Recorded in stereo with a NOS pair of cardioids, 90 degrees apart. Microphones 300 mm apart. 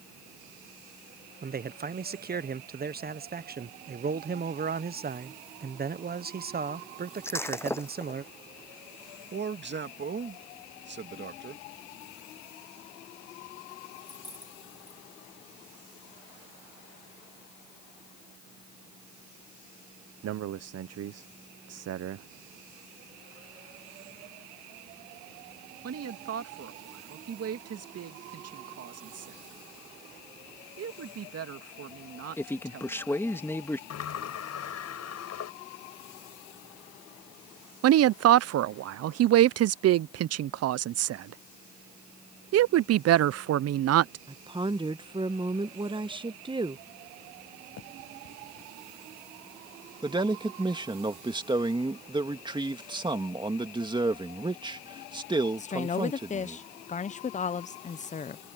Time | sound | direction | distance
1.4 | a man speaking | 30° right | ?
7.2 | breaking glass | 10° left | ?
9.3 | a man speaking | 35° right | ?
14.0 | keys jangling | 15° left | ?
20.2 | a man speaking | 55° right | ?
25.8 | a woman speaking | 55° right | ?
32.4 | a man speaking | 10° left | ?
33.9 | a sliding door | 60° left | ?
37.8 | a woman speaking | 55° right | ?
44.3 | a woman speaking | 15° right | ?
47.8 | a finger snap | 60° left | ?
50.0 | a man speaking | 15° right | ?
55.6 | a woman speaking | 25° left | ?